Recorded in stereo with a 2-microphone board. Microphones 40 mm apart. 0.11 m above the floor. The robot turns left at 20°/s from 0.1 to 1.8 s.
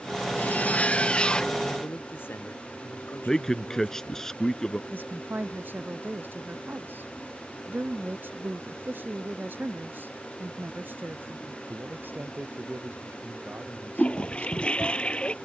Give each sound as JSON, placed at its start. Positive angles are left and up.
{"t": 0.4, "sound": "a zipper", "side_deg": 40}
{"t": 1.8, "sound": "a man speaking", "side_deg": 60}
{"t": 3.2, "sound": "a man speaking", "side_deg": 15}
{"t": 4.9, "sound": "a woman speaking", "side_deg": -55}
{"t": 11.7, "sound": "a man speaking", "side_deg": -55}
{"t": 14.0, "sound": "a toilet flushing", "side_deg": 30}